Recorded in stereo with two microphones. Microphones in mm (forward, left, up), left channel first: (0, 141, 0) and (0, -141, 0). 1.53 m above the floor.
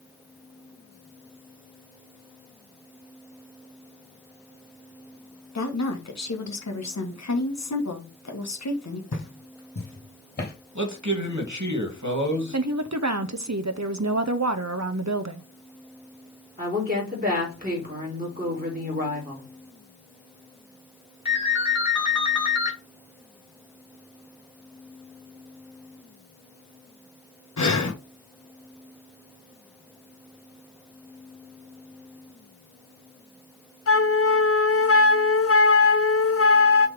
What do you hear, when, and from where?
5.5 s a woman speaking: 70° left (ahead or behind), 1.5 m
9.1 s footsteps: 60° left (ahead or behind), 3 m; by 10.5 s 30° left (ahead or behind), 2 m
10.8 s a man speaking: 85° right, 2 m
12.5 s a woman speaking: 70° right (ahead or behind), 0.6 m
16.6 s a woman speaking: 35° right (ahead or behind), 3 m
21.2 s a ringtone: 65° right (ahead or behind), 3 m
27.6 s breathing: 75° left (ahead or behind), 1.2 m
33.9 s a flute: 55° left (ahead or behind), 0.5 m